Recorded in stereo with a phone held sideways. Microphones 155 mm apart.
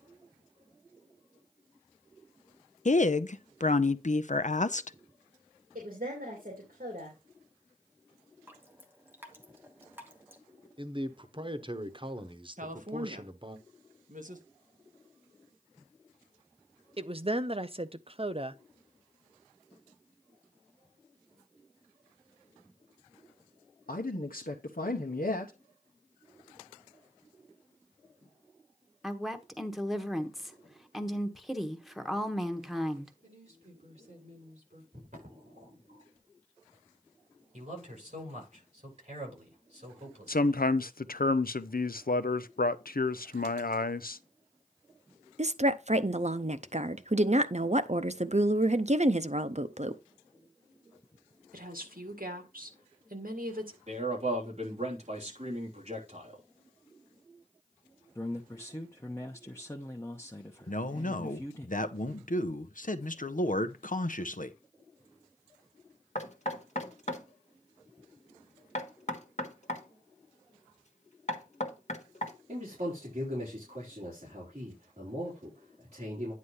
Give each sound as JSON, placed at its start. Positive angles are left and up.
{"t": 2.9, "sound": "a woman speaking", "side_deg": 55, "distance_m": 0.5}
{"t": 5.8, "sound": "a woman speaking", "side_deg": -70, "distance_m": 2.5}
{"t": 8.5, "sound": "dripping", "side_deg": -15, "distance_m": 1.3}
{"t": 10.8, "sound": "a man speaking", "side_deg": -35, "distance_m": 0.9}
{"t": 12.6, "sound": "a woman speaking", "side_deg": -60, "distance_m": 1.2}
{"t": 17.0, "sound": "a woman speaking", "side_deg": -40, "distance_m": 0.5}
{"t": 23.9, "sound": "a man speaking", "side_deg": 80, "distance_m": 1.0}
{"t": 29.0, "sound": "a woman speaking", "side_deg": 0, "distance_m": 1.0}
{"t": 33.2, "sound": "a woman speaking", "side_deg": -45, "distance_m": 6.0}
{"t": 34.9, "sound": "footsteps", "side_deg": -55, "distance_m": 5.5}
{"t": 37.5, "sound": "a man speaking", "side_deg": -50, "distance_m": 7.0}
{"t": 40.3, "sound": "a man speaking", "side_deg": 80, "distance_m": 0.5}
{"t": 45.4, "sound": "a woman speaking", "side_deg": -50, "distance_m": 0.6}
{"t": 51.5, "sound": "a woman speaking", "side_deg": -75, "distance_m": 2.0}
{"t": 53.9, "sound": "a man speaking", "side_deg": -50, "distance_m": 3.0}
{"t": 58.1, "sound": "a man speaking", "side_deg": 20, "distance_m": 0.8}
{"t": 60.7, "sound": "a man speaking", "side_deg": 65, "distance_m": 0.7}
{"t": 66.2, "sound": "knocking", "side_deg": 50, "distance_m": 1.4}
{"t": 72.5, "sound": "a man speaking", "side_deg": -50, "distance_m": 3.5}